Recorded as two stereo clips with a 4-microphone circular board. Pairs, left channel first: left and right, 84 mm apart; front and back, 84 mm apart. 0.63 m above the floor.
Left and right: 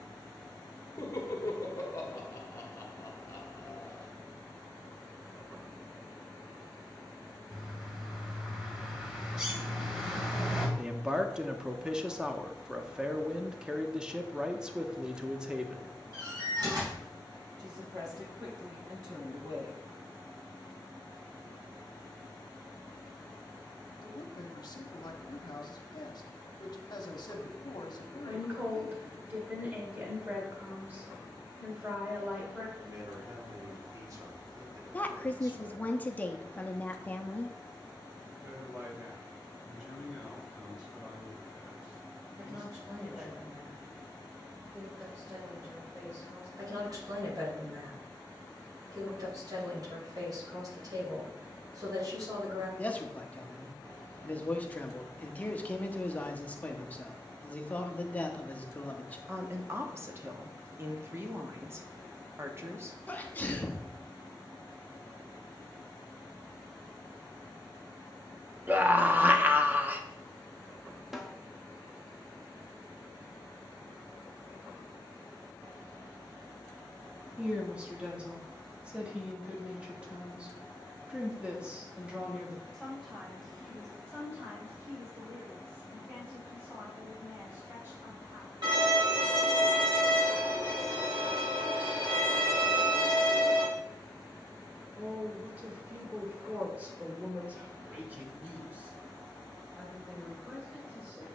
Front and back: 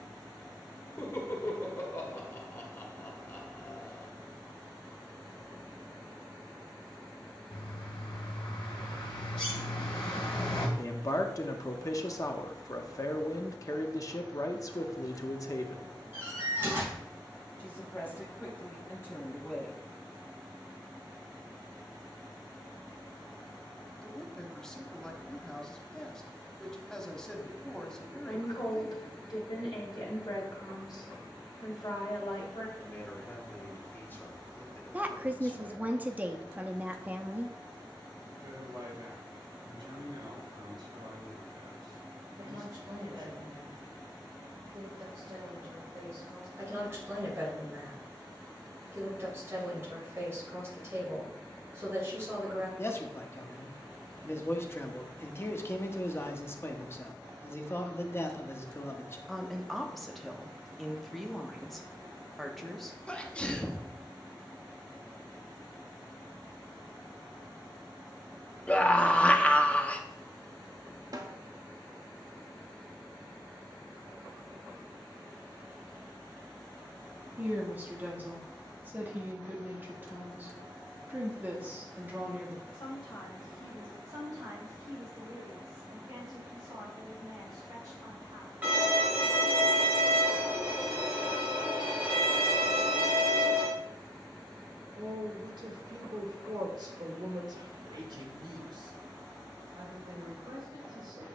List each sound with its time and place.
1.0 s laughter: 45° left, 1.3 m
7.5 s a bird: 10° right, 1.9 m
10.8 s a man speaking: 15° right, 0.7 m
16.1 s a door slam: 120° right, 3 m
17.6 s a woman speaking: 65° right, 2.5 m
23.9 s a man speaking: 80° left, 1.1 m
28.2 s a woman speaking: 25° right, 2.5 m
32.8 s a man speaking: 60° right, 1.5 m
34.9 s a woman speaking: 135° left, 0.6 m
38.2 s a man speaking: 140° right, 2.5 m
39.6 s a man speaking: 170° right, 2.5 m
42.4 s a woman speaking: 135° right, 3 m
46.6 s a woman speaking: 125° right, 3 m
52.8 s a man speaking: 30° left, 0.7 m
59.3 s a woman speaking: 85° right, 0.8 m
63.1 s a sneeze: 60° left, 0.8 m
68.7 s a scream: 55° right, 0.6 m
71.1 s a snare drum: 175° right, 0.8 m
77.4 s a woman speaking: 145° right, 1.3 m
82.7 s a woman speaking: 10° right, 1.6 m
84.1 s a woman speaking: 140° right, 3 m
88.6 s a violin: 115° right, 3 m
95.0 s a woman speaking: 160° right, 2 m
97.8 s a man speaking: 160° right, 2.5 m
99.7 s a man speaking: 160° right, 2.5 m